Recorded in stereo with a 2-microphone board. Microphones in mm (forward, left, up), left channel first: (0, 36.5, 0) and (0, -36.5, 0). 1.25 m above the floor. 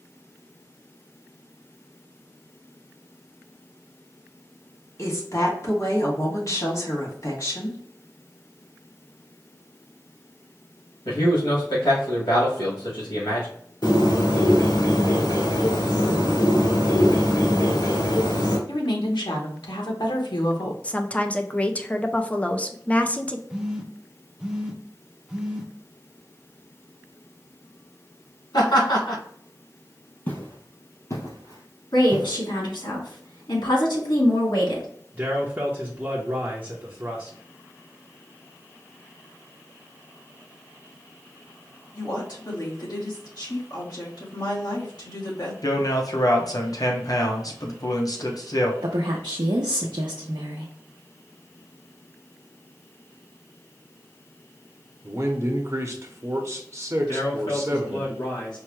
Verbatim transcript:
Is that the way a woman shows her affection? But here was no spectacular battlefield such as he imagined. He remained in shadow to have a better view of all. Sometimes a great herd of buffaloes massing to... Brave, she found herself, and positively more weighted. Darrow felt his blood rise at the thrust. You ought to believe that it is the chief object of my life to do the best. Joe now threw out some ten pounds, but the balloon stood still. But perhaps she is, suggested Mary. The wind increased to force six Darrow or felt seven. His blood rise.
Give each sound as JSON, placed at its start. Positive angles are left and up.
{"t": 5.0, "sound": "a woman speaking", "side_deg": 45, "distance_m": 1.8}
{"t": 11.1, "sound": "a man speaking", "side_deg": 75, "distance_m": 2.0}
{"t": 13.8, "sound": "a bird", "side_deg": 70, "distance_m": 2.0}
{"t": 18.7, "sound": "a woman speaking", "side_deg": 85, "distance_m": 1.0}
{"t": 20.8, "sound": "a woman speaking", "side_deg": 20, "distance_m": 0.5}
{"t": 23.5, "sound": "a phone buzzing", "side_deg": -10, "distance_m": 0.6}
{"t": 28.5, "sound": "laughter", "side_deg": 70, "distance_m": 1.7}
{"t": 30.3, "sound": "footsteps", "side_deg": 25, "distance_m": 1.8}
{"t": 31.9, "sound": "a woman speaking", "side_deg": 80, "distance_m": 2.0}
{"t": 35.1, "sound": "a man speaking", "side_deg": -30, "distance_m": 0.8}
{"t": 42.0, "sound": "a woman speaking", "side_deg": 65, "distance_m": 1.5}
{"t": 45.6, "sound": "a man speaking", "side_deg": 55, "distance_m": 0.8}
{"t": 48.8, "sound": "a woman speaking", "side_deg": -85, "distance_m": 0.7}
{"t": 55.0, "sound": "a man speaking", "side_deg": -40, "distance_m": 0.9}
{"t": 57.0, "sound": "a man speaking", "side_deg": 75, "distance_m": 1.2}